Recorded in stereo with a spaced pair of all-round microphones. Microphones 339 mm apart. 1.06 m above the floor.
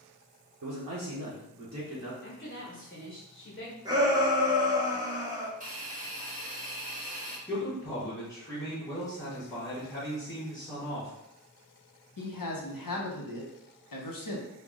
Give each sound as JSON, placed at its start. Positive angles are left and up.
{"t": 0.6, "sound": "a man speaking", "side_deg": -65, "distance_m": 0.5}
{"t": 2.2, "sound": "a woman speaking", "side_deg": 35, "distance_m": 0.9}
{"t": 3.9, "sound": "a shout", "side_deg": -10, "distance_m": 0.8}
{"t": 5.6, "sound": "a hiss", "side_deg": -25, "distance_m": 0.7}
{"t": 7.5, "sound": "a man speaking", "side_deg": 10, "distance_m": 1.0}
{"t": 12.2, "sound": "a man speaking", "side_deg": 75, "distance_m": 0.6}